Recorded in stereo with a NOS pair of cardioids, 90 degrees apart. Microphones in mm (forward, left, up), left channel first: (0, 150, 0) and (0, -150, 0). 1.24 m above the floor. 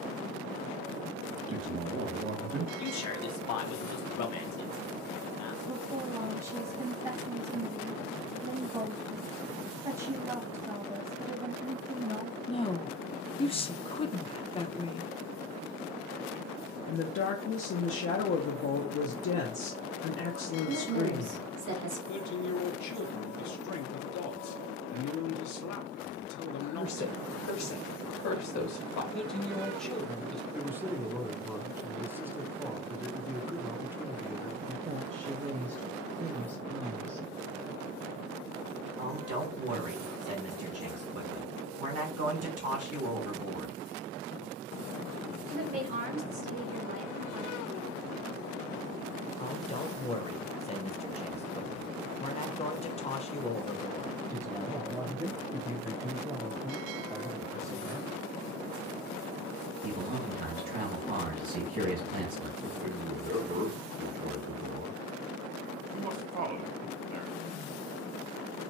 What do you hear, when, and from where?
1.5 s a man speaking: 40° right, 1.7 m
2.8 s a man speaking: 70° left, 0.8 m
5.7 s a woman speaking: 20° right, 1.1 m
12.5 s a woman speaking: 20° left, 0.6 m
16.9 s a woman speaking: 45° left, 0.6 m
20.7 s a woman speaking: 55° right, 1.2 m
22.1 s a man speaking: 70° left, 0.8 m
26.6 s a woman speaking: 65° left, 1.2 m
29.1 s a man speaking: straight ahead, 0.9 m
30.5 s a man speaking: 5° right, 0.6 m
34.7 s a woman speaking: 25° right, 0.5 m
39.0 s a man speaking: 55° right, 1.5 m
45.5 s a woman speaking: 45° right, 1.5 m
49.4 s a man speaking: 20° left, 0.8 m
54.3 s a man speaking: 10° right, 1.0 m
59.8 s a man speaking: 40° right, 1.6 m
62.6 s a man speaking: 35° right, 1.5 m
65.9 s a man speaking: 65° right, 0.6 m